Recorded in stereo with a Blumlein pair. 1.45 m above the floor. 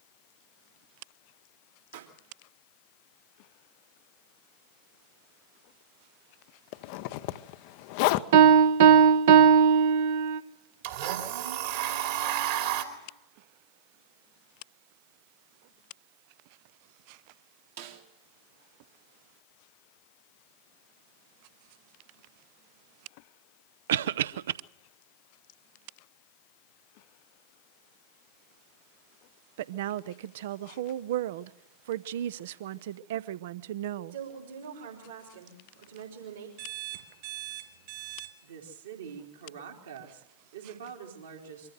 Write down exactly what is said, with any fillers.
But now they could tell the whole world, for Jesus wanted everyone to know. Still, it will do no harm to ask him, or to mention the name. This city, Caracas, is about as large as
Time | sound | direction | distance
1.9 | a pop | 65° right | 3 m
6.7 | a zipper | 45° left | 0.6 m
8.3 | a piano | 55° right | 1.0 m
10.8 | a blender | 50° right | 2.5 m
17.8 | a snare drum | 50° right | 1.9 m
23.9 | a cough | 60° right | 0.6 m
29.6 | a woman speaking | 55° right | 0.6 m
34.1 | a woman speaking | 65° right | 4 m
36.6 | an alarm clock | 50° right | 3.5 m
38.4 | a woman speaking | 65° right | 3.5 m